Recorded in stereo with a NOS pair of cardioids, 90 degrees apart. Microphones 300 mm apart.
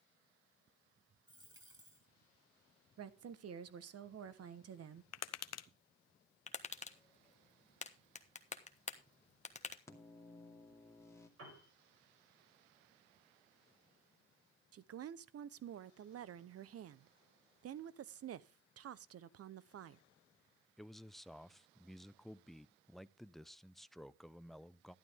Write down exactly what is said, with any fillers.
Threats and fears were so horrifying to them. She glanced once more at the letter in her hand, then with a sniff tossed it upon the fire. It was a soft, musical beat, like the distant stroke of a mellow gong.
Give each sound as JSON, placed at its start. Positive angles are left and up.
{"t": 1.3, "sound": "a dropped coin", "azimuth_deg": -15, "distance_m": 6.5}
{"t": 3.0, "sound": "a woman speaking", "azimuth_deg": -55, "distance_m": 1.3}
{"t": 5.1, "sound": "tapping", "azimuth_deg": 60, "distance_m": 0.9}
{"t": 6.5, "sound": "tapping", "azimuth_deg": 25, "distance_m": 1.3}
{"t": 9.9, "sound": "a microwave", "azimuth_deg": 10, "distance_m": 2.5}
{"t": 11.4, "sound": "a piano", "azimuth_deg": -50, "distance_m": 8.0}
{"t": 14.7, "sound": "a woman speaking", "azimuth_deg": -50, "distance_m": 0.8}
{"t": 20.8, "sound": "a man speaking", "azimuth_deg": 0, "distance_m": 0.5}